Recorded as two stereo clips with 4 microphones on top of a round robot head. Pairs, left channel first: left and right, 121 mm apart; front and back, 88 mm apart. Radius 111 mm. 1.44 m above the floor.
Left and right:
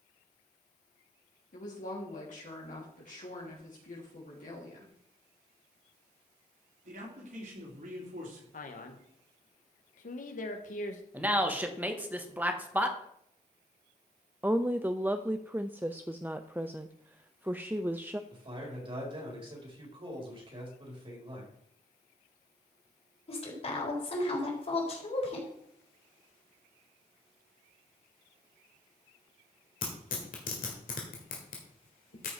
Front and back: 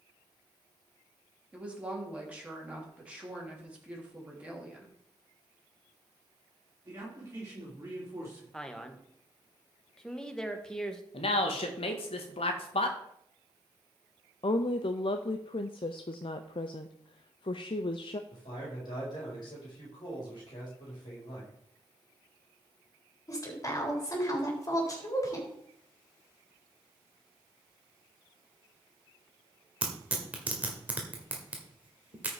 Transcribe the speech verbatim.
It was long legs, sure enough, but shorn of his beautiful regalia. The application of reinforced ion. To me there appears... And now, shipmates, this black spot? Only the lovely princess was not present, for she was shut. The fire had died down, except a few coals which cast but a faint light. Mister Bell, somehow that fall killed him.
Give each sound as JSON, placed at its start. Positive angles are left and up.
{"t": 1.5, "sound": "a woman speaking", "azimuth_deg": 105, "distance_m": 3.5}
{"t": 6.8, "sound": "a man speaking", "azimuth_deg": -110, "distance_m": 3.0}
{"t": 8.5, "sound": "a man speaking", "azimuth_deg": 85, "distance_m": 1.6}
{"t": 11.1, "sound": "a man speaking", "azimuth_deg": -15, "distance_m": 1.6}
{"t": 14.4, "sound": "a woman speaking", "azimuth_deg": -15, "distance_m": 0.6}
{"t": 18.3, "sound": "a man speaking", "azimuth_deg": -45, "distance_m": 4.0}
{"t": 23.3, "sound": "a woman speaking", "azimuth_deg": 55, "distance_m": 3.5}
{"t": 29.8, "sound": "tearing paper", "azimuth_deg": 115, "distance_m": 1.5}